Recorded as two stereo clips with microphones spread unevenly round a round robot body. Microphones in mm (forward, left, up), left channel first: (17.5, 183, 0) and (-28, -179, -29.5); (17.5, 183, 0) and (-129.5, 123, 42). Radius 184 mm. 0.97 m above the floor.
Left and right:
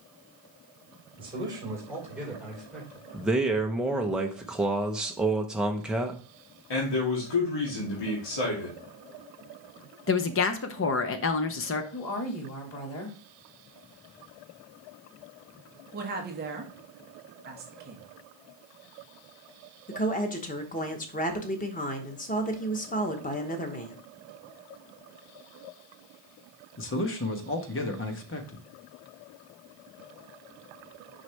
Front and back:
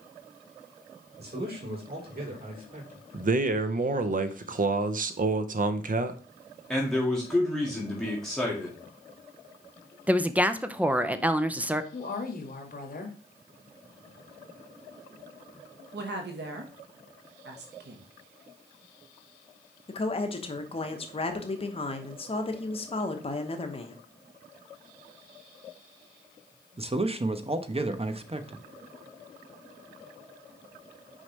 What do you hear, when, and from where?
1.2 s a man speaking: 175° right, 3.5 m; by 3.0 s 170° left, 4.5 m
3.1 s a man speaking: straight behind, 0.7 m
6.7 s a man speaking: 105° left, 2 m
10.1 s a woman speaking: 100° left, 0.6 m
11.9 s a woman speaking: 30° left, 1.8 m
15.9 s a woman speaking: 155° right, 1.3 m
19.9 s a woman speaking: 15° left, 0.9 m
26.8 s a man speaking: 140° left, 1.1 m